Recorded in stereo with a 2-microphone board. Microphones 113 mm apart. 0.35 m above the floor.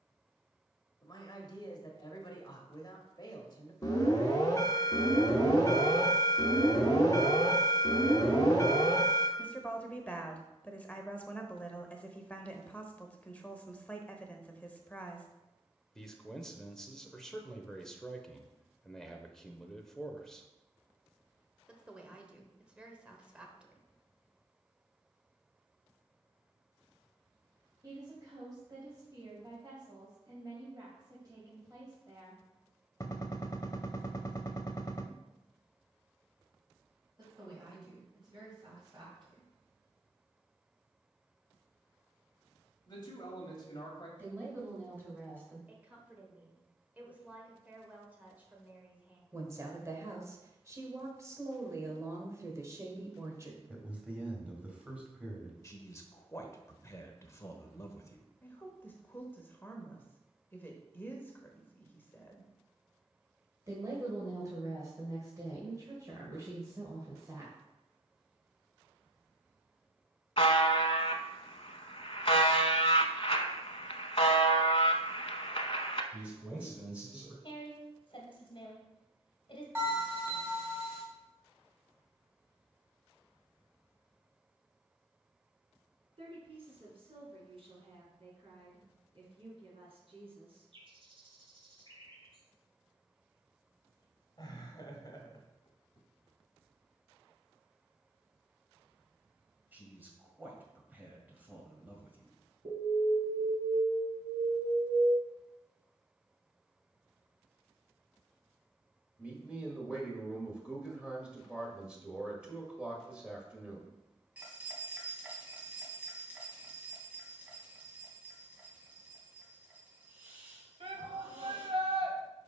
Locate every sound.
1.0 s a man speaking: 40° left (ahead or behind), 1.4 m
3.8 s an alarm: 30° left (ahead or behind), 1.6 m
9.4 s a woman speaking: 15° left (ahead or behind), 0.9 m
15.9 s a man speaking: 5° left (ahead or behind), 0.8 m
21.7 s a woman speaking: 10° right (ahead or behind), 1.1 m
27.8 s a woman speaking: 30° right (ahead or behind), 2 m
33.0 s a gunshot: 30° left (ahead or behind), 0.6 m
37.2 s a woman speaking: 40° right (ahead or behind), 2.5 m
42.9 s a man speaking: 40° left (ahead or behind), 2 m
44.2 s a woman speaking: 20° right (ahead or behind), 2 m
45.7 s a woman speaking: 15° right (ahead or behind), 1.4 m
49.3 s a woman speaking: 30° right (ahead or behind), 1.3 m
53.7 s a man speaking: 10° right (ahead or behind), 2 m
55.6 s a man speaking: 25° left (ahead or behind), 0.9 m
58.4 s a woman speaking: 20° left (ahead or behind), 1.2 m
63.7 s a woman speaking: 30° right (ahead or behind), 1.4 m
70.4 s a buzzer: 60° left (ahead or behind), 0.6 m
76.1 s a man speaking: 15° right (ahead or behind), 4 m
77.4 s a woman speaking: 50° left (ahead or behind), 2.0 m
79.8 s a bell: 20° right (ahead or behind), 2.5 m
86.2 s a woman speaking: 55° right (ahead or behind), 2.5 m
90.7 s a bird: 50° right (ahead or behind), 2 m
94.4 s laughter: 40° left (ahead or behind), 1.5 m
99.7 s a man speaking: 15° right (ahead or behind), 1.9 m
102.7 s an alarm: 70° right (ahead or behind), 3 m
109.2 s a man speaking: 10° right (ahead or behind), 1.5 m
114.4 s keys jangling: 15° right (ahead or behind), 1.8 m
120.8 s a shout: 55° right (ahead or behind), 1.8 m